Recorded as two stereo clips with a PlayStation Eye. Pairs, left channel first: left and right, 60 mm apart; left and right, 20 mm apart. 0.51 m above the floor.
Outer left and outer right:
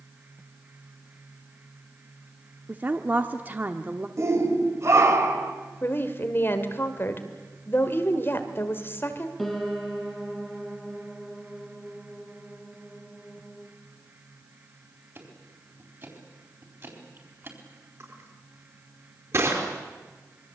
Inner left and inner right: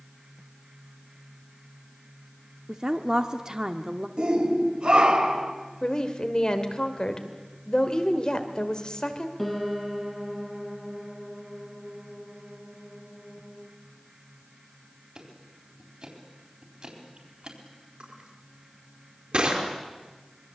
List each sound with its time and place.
2.7 s a woman speaking: 30° right (ahead or behind), 1.0 m
4.2 s a shout: 50° right (ahead or behind), 2.5 m
5.8 s a woman speaking: 35° left (ahead or behind), 2 m
9.4 s a piano: centre (ahead or behind), 3 m
15.2 s ticking: 40° right (ahead or behind), 4 m
18.0 s crushing: 50° right (ahead or behind), 5 m